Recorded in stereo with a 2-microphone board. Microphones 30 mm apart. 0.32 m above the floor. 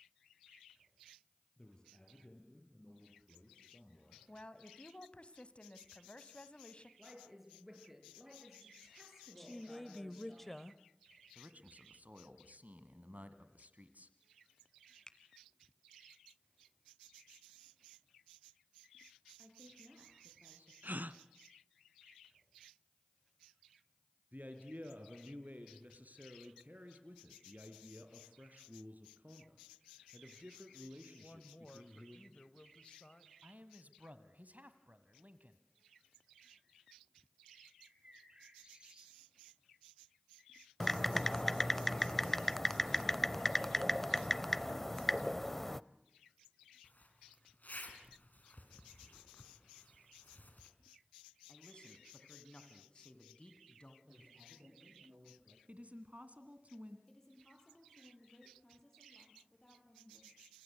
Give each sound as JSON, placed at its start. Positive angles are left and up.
{"t": 1.6, "sound": "a man speaking", "side_deg": 20, "distance_m": 5.5}
{"t": 4.3, "sound": "a woman speaking", "side_deg": 40, "distance_m": 1.8}
{"t": 7.0, "sound": "a woman speaking", "side_deg": -5, "distance_m": 6.5}
{"t": 9.4, "sound": "a woman speaking", "side_deg": 5, "distance_m": 1.2}
{"t": 11.3, "sound": "a man speaking", "side_deg": -55, "distance_m": 2.5}
{"t": 15.1, "sound": "a finger snap", "side_deg": 25, "distance_m": 1.8}
{"t": 19.4, "sound": "a woman speaking", "side_deg": -70, "distance_m": 6.5}
{"t": 20.8, "sound": "a gasp", "side_deg": -80, "distance_m": 0.9}
{"t": 24.3, "sound": "a man speaking", "side_deg": -65, "distance_m": 4.0}
{"t": 31.2, "sound": "a woman speaking", "side_deg": 35, "distance_m": 1.7}
{"t": 33.4, "sound": "a man speaking", "side_deg": -60, "distance_m": 1.8}
{"t": 37.8, "sound": "a bird", "side_deg": -30, "distance_m": 3.5}
{"t": 40.8, "sound": "typing on a keyboard", "side_deg": 10, "distance_m": 0.6}
{"t": 46.8, "sound": "a zipper", "side_deg": 60, "distance_m": 4.0}
{"t": 51.5, "sound": "a man speaking", "side_deg": 35, "distance_m": 3.0}
{"t": 54.0, "sound": "a man speaking", "side_deg": -70, "distance_m": 9.5}
{"t": 55.7, "sound": "a woman speaking", "side_deg": -50, "distance_m": 2.5}
{"t": 57.1, "sound": "a woman speaking", "side_deg": 15, "distance_m": 7.5}